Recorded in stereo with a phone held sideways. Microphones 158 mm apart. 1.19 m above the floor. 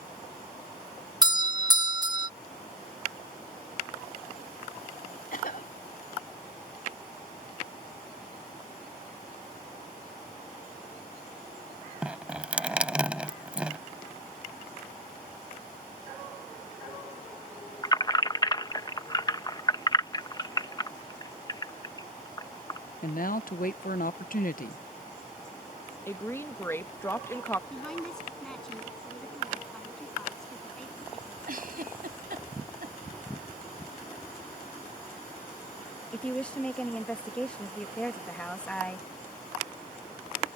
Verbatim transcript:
And now to wait for an opportunity. A green grape dropped in cock. Behind this matching If you wish to make any investigation of the affairs of the house, I...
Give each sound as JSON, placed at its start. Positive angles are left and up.
{"t": 1.2, "sound": "a doorbell", "side_deg": -25}
{"t": 5.3, "sound": "a cough", "side_deg": 65}
{"t": 12.0, "sound": "dripping", "side_deg": -10}
{"t": 17.8, "sound": "keys jangling", "side_deg": 25}
{"t": 23.0, "sound": "a woman speaking", "side_deg": 60}
{"t": 26.1, "sound": "a woman speaking", "side_deg": 15}
{"t": 27.7, "sound": "a woman speaking", "side_deg": 5}
{"t": 31.5, "sound": "a giggle", "side_deg": -65}
{"t": 36.1, "sound": "a woman speaking", "side_deg": 10}